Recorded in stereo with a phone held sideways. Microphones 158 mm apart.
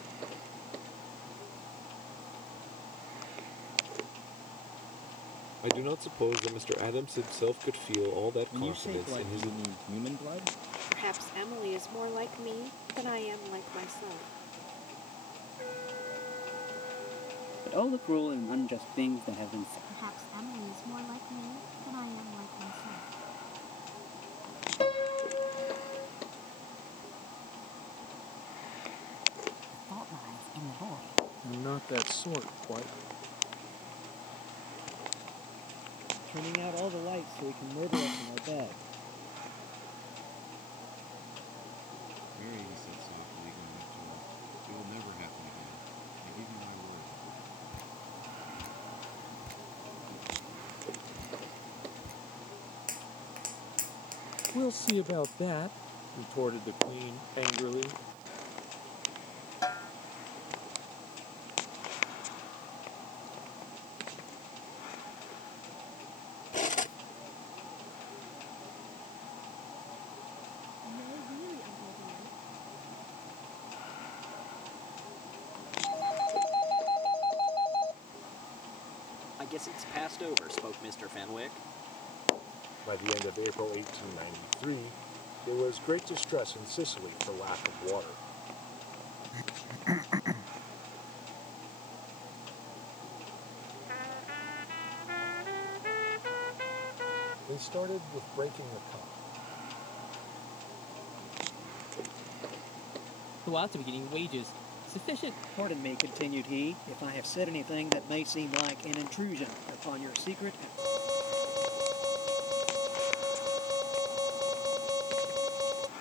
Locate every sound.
5.6 s a man speaking: 55° right (ahead or behind)
8.5 s a man speaking: 45° right (ahead or behind)
10.9 s a woman speaking: 55° right (ahead or behind)
15.6 s a trumpet: 60° right (ahead or behind)
17.7 s a man speaking: 50° left (ahead or behind)
19.9 s a woman speaking: 25° right (ahead or behind)
24.8 s a piano: 40° left (ahead or behind)
29.7 s a woman speaking: 10° right (ahead or behind)
31.4 s a man speaking: 30° left (ahead or behind)
36.3 s a man speaking: 50° right (ahead or behind)
37.9 s a snare drum: 5° right (ahead or behind)
42.4 s a man speaking: 60° right (ahead or behind)
47.7 s dripping: 75° right (ahead or behind)
52.9 s a pop: 60° right (ahead or behind)
54.5 s a man speaking: 35° left (ahead or behind)
59.6 s a snare drum: 20° left (ahead or behind)
66.5 s cutlery clinking: 55° left (ahead or behind)
70.8 s a woman speaking: 60° right (ahead or behind)
75.8 s a phone ringing: 30° left (ahead or behind)
79.4 s a man speaking: centre (ahead or behind)
82.9 s a man speaking: 35° left (ahead or behind)
89.3 s throat clearing: 25° right (ahead or behind)
93.9 s a trumpet: 90° right
97.5 s a man speaking: 35° right (ahead or behind)
103.5 s a man speaking: 40° left (ahead or behind)
105.6 s a man speaking: 50° left (ahead or behind)
110.8 s an alarm: 25° right (ahead or behind)